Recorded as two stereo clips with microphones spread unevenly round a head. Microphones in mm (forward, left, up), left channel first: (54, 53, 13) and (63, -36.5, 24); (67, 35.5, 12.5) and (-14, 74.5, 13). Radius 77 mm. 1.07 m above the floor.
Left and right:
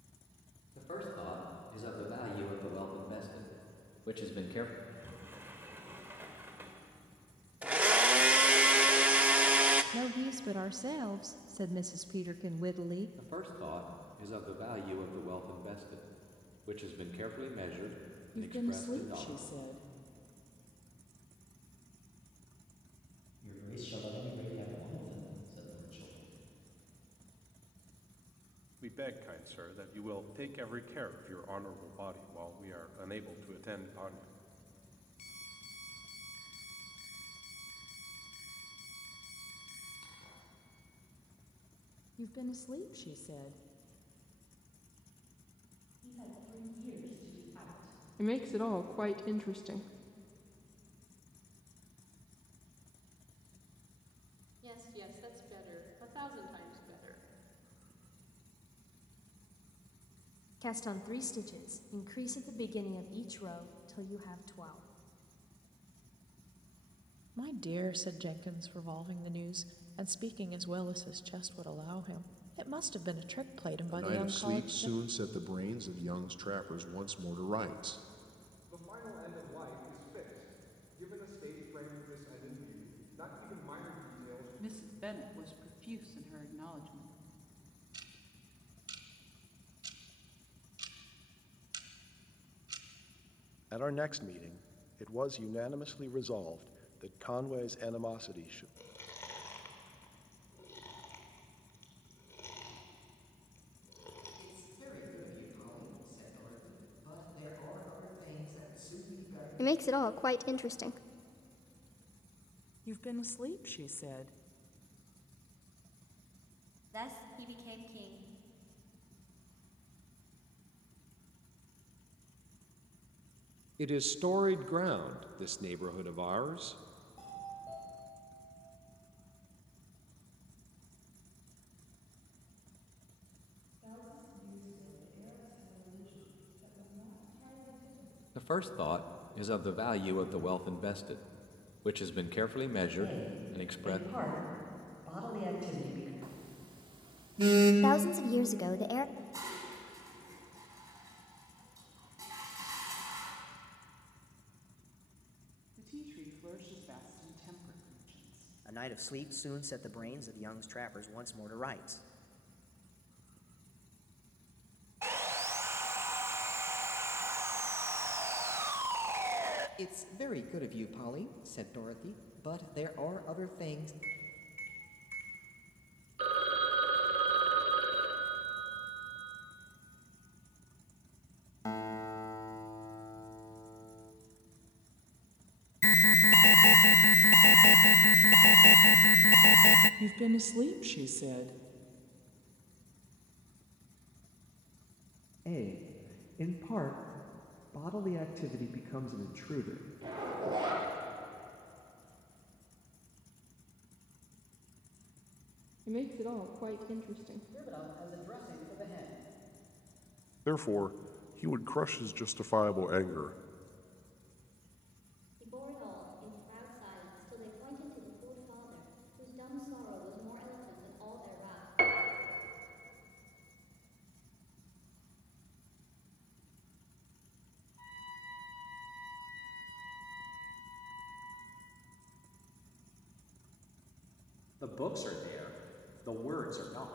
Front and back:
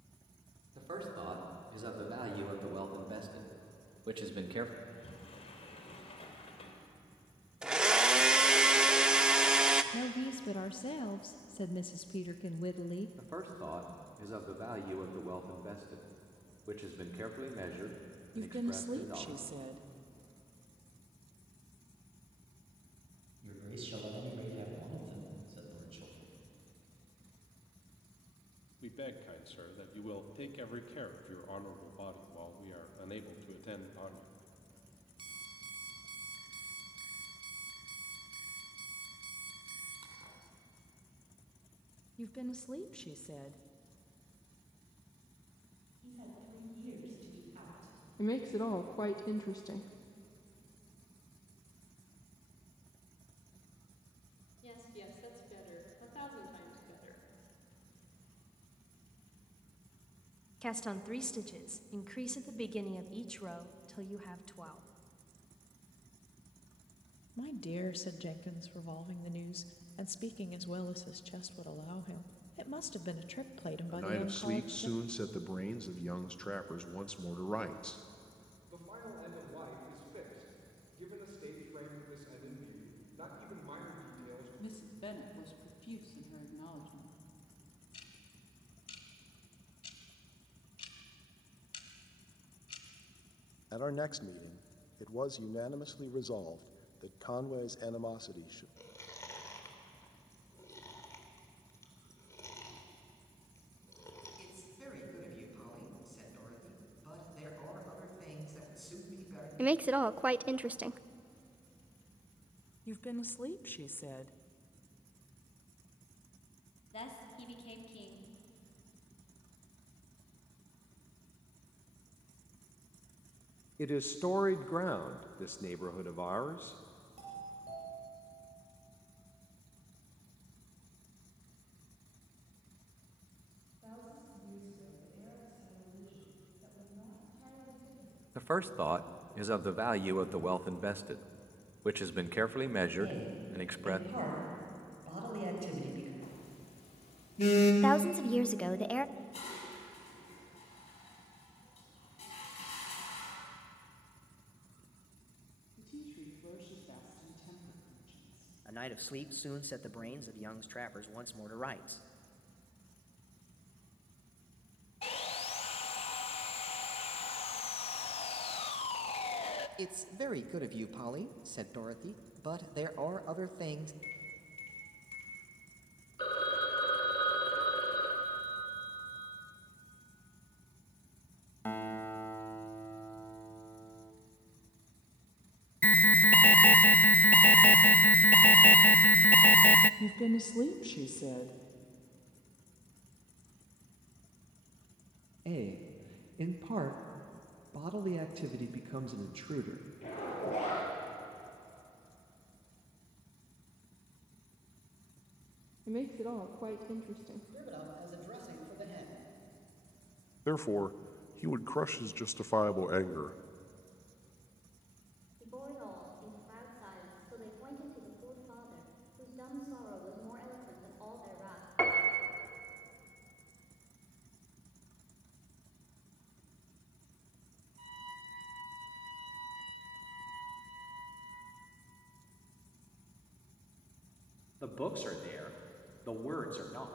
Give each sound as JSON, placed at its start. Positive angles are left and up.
{"t": 0.8, "sound": "a man speaking", "azimuth_deg": 130, "distance_m": 4.5}
{"t": 4.8, "sound": "a sliding door", "azimuth_deg": -20, "distance_m": 2.5}
{"t": 7.6, "sound": "a blender", "azimuth_deg": -135, "distance_m": 0.6}
{"t": 9.9, "sound": "a woman speaking", "azimuth_deg": -40, "distance_m": 0.9}
{"t": 13.2, "sound": "a man speaking", "azimuth_deg": -135, "distance_m": 2.0}
{"t": 18.4, "sound": "a woman speaking", "azimuth_deg": 145, "distance_m": 1.4}
{"t": 23.4, "sound": "a man speaking", "azimuth_deg": 140, "distance_m": 6.0}
{"t": 28.8, "sound": "a man speaking", "azimuth_deg": -20, "distance_m": 1.7}
{"t": 35.2, "sound": "an alarm clock", "azimuth_deg": 125, "distance_m": 5.0}
{"t": 42.2, "sound": "a woman speaking", "azimuth_deg": 55, "distance_m": 0.9}
{"t": 46.0, "sound": "a woman speaking", "azimuth_deg": 175, "distance_m": 7.5}
{"t": 48.2, "sound": "a woman speaking", "azimuth_deg": 15, "distance_m": 1.1}
{"t": 54.6, "sound": "a woman speaking", "azimuth_deg": -50, "distance_m": 3.5}
{"t": 60.6, "sound": "a woman speaking", "azimuth_deg": 55, "distance_m": 1.7}
{"t": 67.4, "sound": "a woman speaking", "azimuth_deg": -50, "distance_m": 0.9}
{"t": 73.9, "sound": "a man speaking", "azimuth_deg": -105, "distance_m": 1.0}
{"t": 78.7, "sound": "a man speaking", "azimuth_deg": -150, "distance_m": 4.0}
{"t": 84.6, "sound": "a woman speaking", "azimuth_deg": -5, "distance_m": 1.8}
{"t": 87.9, "sound": "ticking", "azimuth_deg": -65, "distance_m": 1.4}
{"t": 93.7, "sound": "a man speaking", "azimuth_deg": 20, "distance_m": 0.6}
{"t": 98.8, "sound": "chewing", "azimuth_deg": 30, "distance_m": 3.5}
{"t": 104.4, "sound": "a man speaking", "azimuth_deg": 65, "distance_m": 10.0}
{"t": 109.6, "sound": "a woman speaking", "azimuth_deg": 85, "distance_m": 0.6}
{"t": 112.9, "sound": "a woman speaking", "azimuth_deg": 40, "distance_m": 0.7}
{"t": 116.9, "sound": "a woman speaking", "azimuth_deg": -25, "distance_m": 2.5}
{"t": 123.8, "sound": "a man speaking", "azimuth_deg": -100, "distance_m": 0.7}
{"t": 127.2, "sound": "a doorbell", "azimuth_deg": 165, "distance_m": 8.5}
{"t": 133.8, "sound": "a woman speaking", "azimuth_deg": -130, "distance_m": 5.5}
{"t": 138.3, "sound": "a man speaking", "azimuth_deg": 90, "distance_m": 1.1}
{"t": 143.0, "sound": "a man speaking", "azimuth_deg": -170, "distance_m": 4.5}
{"t": 146.2, "sound": "a phone buzzing", "azimuth_deg": -55, "distance_m": 2.0}
{"t": 147.8, "sound": "a woman speaking", "azimuth_deg": 50, "distance_m": 1.1}
{"t": 149.2, "sound": "dishes clattering", "azimuth_deg": -35, "distance_m": 5.5}
{"t": 155.8, "sound": "a woman speaking", "azimuth_deg": -20, "distance_m": 2.5}
{"t": 158.7, "sound": "a man speaking", "azimuth_deg": 45, "distance_m": 1.1}
{"t": 165.0, "sound": "sawing", "azimuth_deg": -25, "distance_m": 0.7}
{"t": 169.8, "sound": "a man speaking", "azimuth_deg": 120, "distance_m": 1.0}
{"t": 174.0, "sound": "a microwave", "azimuth_deg": -20, "distance_m": 4.5}
{"t": 176.2, "sound": "a phone ringing", "azimuth_deg": -90, "distance_m": 1.7}
{"t": 181.7, "sound": "a guitar", "azimuth_deg": 40, "distance_m": 1.7}
{"t": 185.8, "sound": "an alarm", "azimuth_deg": 45, "distance_m": 0.6}
{"t": 190.0, "sound": "a woman speaking", "azimuth_deg": -85, "distance_m": 1.0}
{"t": 195.4, "sound": "a man speaking", "azimuth_deg": 155, "distance_m": 1.1}
{"t": 200.0, "sound": "a zipper", "azimuth_deg": -50, "distance_m": 6.0}
{"t": 205.9, "sound": "a woman speaking", "azimuth_deg": -140, "distance_m": 0.9}
{"t": 207.5, "sound": "a man speaking", "azimuth_deg": 175, "distance_m": 4.0}
{"t": 210.5, "sound": "a man speaking", "azimuth_deg": 35, "distance_m": 0.7}
{"t": 215.4, "sound": "a woman speaking", "azimuth_deg": -125, "distance_m": 3.5}
{"t": 221.8, "sound": "a piano", "azimuth_deg": -105, "distance_m": 1.8}
{"t": 227.8, "sound": "a trumpet", "azimuth_deg": 160, "distance_m": 7.0}
{"t": 234.6, "sound": "a man speaking", "azimuth_deg": 45, "distance_m": 2.0}